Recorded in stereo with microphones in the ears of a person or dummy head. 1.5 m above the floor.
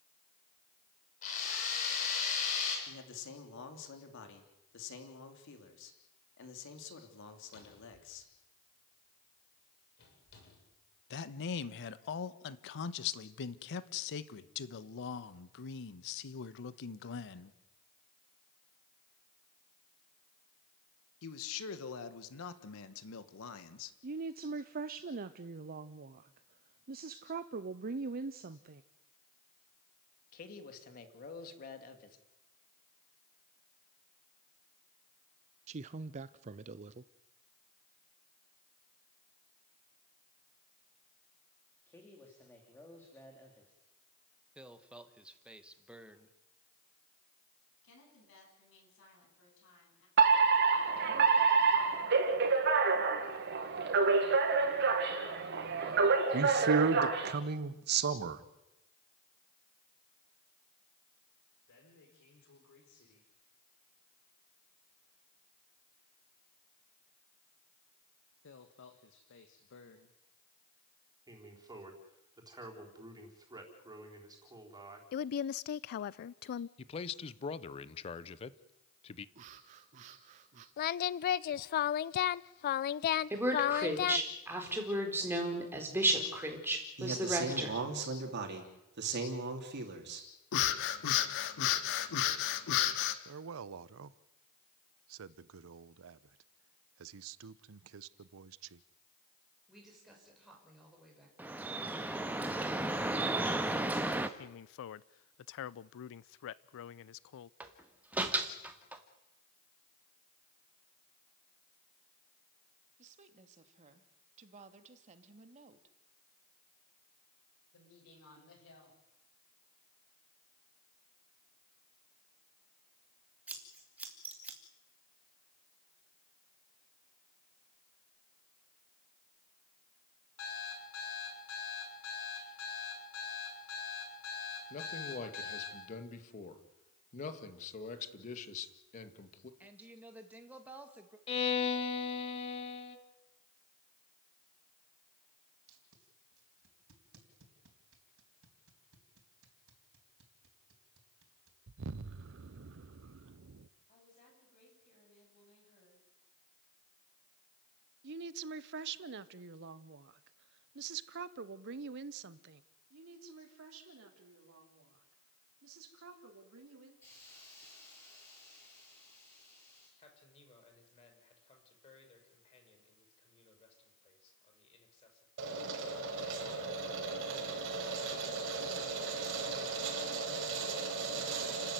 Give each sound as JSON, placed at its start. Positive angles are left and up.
{"t": 1.2, "sound": "a drill", "side_deg": 40, "distance_m": 6.5}
{"t": 2.9, "sound": "a man speaking", "side_deg": 65, "distance_m": 3.5}
{"t": 7.5, "sound": "a cupboard door", "side_deg": 55, "distance_m": 7.5}
{"t": 11.1, "sound": "a man speaking", "side_deg": 65, "distance_m": 1.2}
{"t": 21.2, "sound": "a man speaking", "side_deg": 75, "distance_m": 2.0}
{"t": 24.0, "sound": "a woman speaking", "side_deg": -45, "distance_m": 0.7}
{"t": 30.3, "sound": "a man speaking", "side_deg": 50, "distance_m": 2.5}
{"t": 35.7, "sound": "a man speaking", "side_deg": -40, "distance_m": 0.5}
{"t": 41.9, "sound": "a man speaking", "side_deg": 15, "distance_m": 3.5}
{"t": 44.5, "sound": "a man speaking", "side_deg": -5, "distance_m": 1.7}
{"t": 47.8, "sound": "a woman speaking", "side_deg": 70, "distance_m": 10.0}
{"t": 50.2, "sound": "a fire alarm", "side_deg": -60, "distance_m": 2.5}
{"t": 56.3, "sound": "a man speaking", "side_deg": -55, "distance_m": 1.3}
{"t": 61.7, "sound": "a man speaking", "side_deg": 75, "distance_m": 5.0}
{"t": 68.4, "sound": "a man speaking", "side_deg": 70, "distance_m": 1.7}
{"t": 71.3, "sound": "a man speaking", "side_deg": -20, "distance_m": 4.0}
{"t": 75.1, "sound": "a woman speaking", "side_deg": 55, "distance_m": 0.5}
{"t": 76.8, "sound": "a man speaking", "side_deg": 30, "distance_m": 0.9}
{"t": 79.3, "sound": "breathing", "side_deg": -40, "distance_m": 1.4}
{"t": 80.8, "sound": "singing", "side_deg": 55, "distance_m": 0.5}
{"t": 83.3, "sound": "a woman speaking", "side_deg": -10, "distance_m": 4.5}
{"t": 87.0, "sound": "a man speaking", "side_deg": -60, "distance_m": 3.0}
{"t": 90.5, "sound": "breathing", "side_deg": 65, "distance_m": 1.6}
{"t": 93.2, "sound": "a man speaking", "side_deg": -75, "distance_m": 0.8}
{"t": 99.7, "sound": "a woman speaking", "side_deg": 0, "distance_m": 5.5}
{"t": 101.4, "sound": "dripping", "side_deg": -5, "distance_m": 0.9}
{"t": 104.4, "sound": "a man speaking", "side_deg": 70, "distance_m": 0.6}
{"t": 107.6, "sound": "a door slam", "side_deg": -10, "distance_m": 1.8}
{"t": 113.0, "sound": "a woman speaking", "side_deg": -40, "distance_m": 2.0}
{"t": 117.7, "sound": "a woman speaking", "side_deg": 85, "distance_m": 8.0}
{"t": 123.5, "sound": "scissors", "side_deg": -10, "distance_m": 2.5}
{"t": 130.4, "sound": "an alarm clock", "side_deg": 80, "distance_m": 7.0}
{"t": 134.7, "sound": "a man speaking", "side_deg": 40, "distance_m": 2.0}
{"t": 139.6, "sound": "a woman speaking", "side_deg": -10, "distance_m": 2.0}
{"t": 141.3, "sound": "a violin", "side_deg": 30, "distance_m": 1.7}
{"t": 145.7, "sound": "tape being pulled", "side_deg": -75, "distance_m": 4.0}
{"t": 151.7, "sound": "an explosion", "side_deg": -65, "distance_m": 0.7}
{"t": 153.9, "sound": "a woman speaking", "side_deg": 40, "distance_m": 10.0}
{"t": 158.0, "sound": "a woman speaking", "side_deg": -60, "distance_m": 1.1}
{"t": 162.9, "sound": "a woman speaking", "side_deg": -85, "distance_m": 3.5}
{"t": 167.0, "sound": "a hiss", "side_deg": 10, "distance_m": 7.5}
{"t": 170.0, "sound": "a man speaking", "side_deg": 35, "distance_m": 5.5}
{"t": 175.4, "sound": "a drill", "side_deg": -70, "distance_m": 5.0}